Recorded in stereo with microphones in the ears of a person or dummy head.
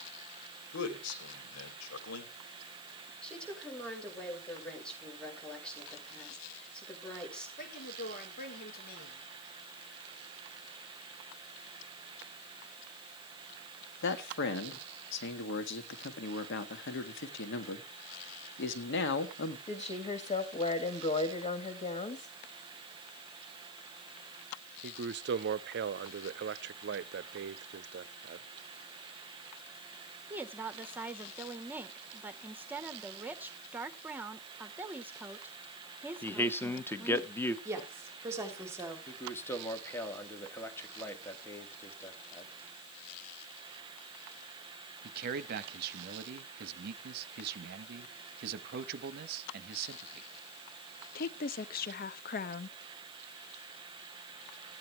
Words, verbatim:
Good, exclaimed Ned, chuckling. She took her mind away with a wrench from the recollection of the past to the bright... Break in the door and bring him to me. That friend, saying the words as if the company were about one hundred fifty in number, is now a... Did she herself wear it embroidered on her gowns? He grew still more pale under the electric light that bathed his deathbed. He is about the size of Billy Mink, but instead of the rich, dark brown of Billy's coat, his He hastened to get Butte. Yes, precisely so. He grew still more pale under the electric light that bathed his deathbed. He carried back his humility, his meekness, his humanity, his approachableness, and his sympathy. Take this extra half crown.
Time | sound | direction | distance
0.7 | a man speaking | 80° left | 3 m
3.2 | a woman speaking | 5° left (ahead or behind) | 6 m
7.6 | a woman speaking | 50° left (ahead or behind) | 5 m
14.0 | a man speaking | 60° left (ahead or behind) | 1.6 m
19.7 | a woman speaking | 40° left (ahead or behind) | 1.7 m
24.8 | a man speaking | 55° right (ahead or behind) | 0.6 m
30.3 | a woman speaking | 10° right (ahead or behind) | 1.0 m
36.2 | a man speaking | 10° left (ahead or behind) | 0.9 m
37.6 | a woman speaking | 15° right (ahead or behind) | 3.5 m
39.1 | a man speaking | 10° left (ahead or behind) | 2 m
45.0 | a man speaking | 55° right (ahead or behind) | 1.1 m
51.1 | a woman speaking | 40° left (ahead or behind) | 0.7 m